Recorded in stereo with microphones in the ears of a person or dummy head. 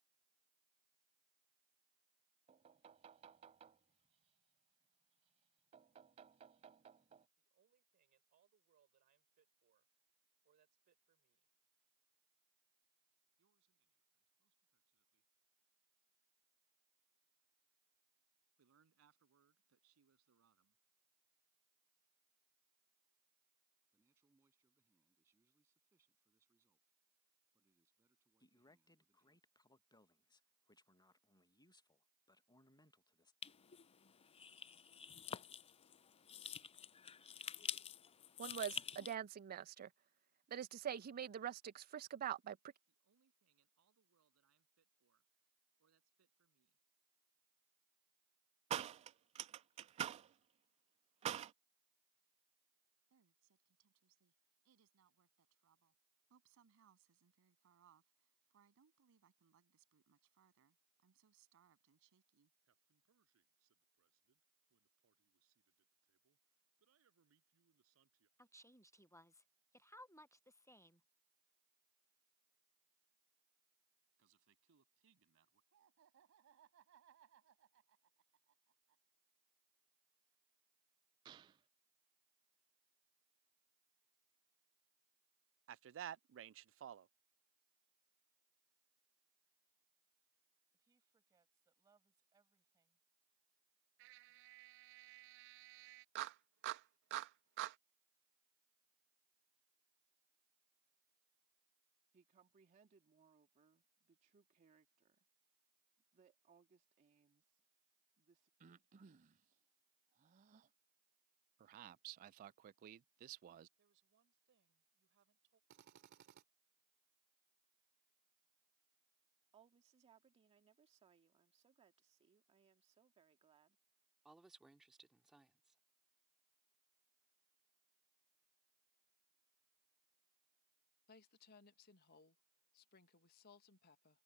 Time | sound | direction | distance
2.5 | knocking | 35° right (ahead or behind) | ?
7.4 | a man speaking | 50° right (ahead or behind) | ?
13.4 | a man speaking | 75° right (ahead or behind) | ?
18.6 | a man speaking | 85° right | ?
23.9 | a man speaking | 15° right (ahead or behind) | ?
28.4 | a man speaking | 25° left (ahead or behind) | ?
33.4 | crushing | 35° left (ahead or behind) | ?
38.4 | a woman speaking | 45° right (ahead or behind) | ?
42.9 | a man speaking | 85° right | ?
48.7 | a door slam | 35° right (ahead or behind) | ?
53.1 | a woman speaking | 85° right | ?
56.3 | a woman speaking | 70° right (ahead or behind) | ?
62.6 | a man speaking | 85° right | ?
68.4 | a woman speaking | 15° left (ahead or behind) | ?
74.2 | a man speaking | 75° right (ahead or behind) | ?
75.7 | laughter | 75° right (ahead or behind) | ?
81.2 | a gunshot | 25° right (ahead or behind) | ?
85.7 | a man speaking | 60° right (ahead or behind) | ?
90.7 | a woman speaking | 20° right (ahead or behind) | ?
94.0 | a trumpet | 70° right (ahead or behind) | ?
96.2 | a clap | 60° right (ahead or behind) | ?
102.1 | a woman speaking | 40° right (ahead or behind) | ?
108.6 | breathing | 45° right (ahead or behind) | ?
111.6 | a man speaking | 50° right (ahead or behind) | ?
113.8 | a woman speaking | 65° right (ahead or behind) | ?
115.7 | a drill | 55° right (ahead or behind) | ?
119.5 | a woman speaking | 30° right (ahead or behind) | ?
124.2 | a woman speaking | 5° right (ahead or behind) | ?
131.1 | a woman speaking | 55° left (ahead or behind) | ?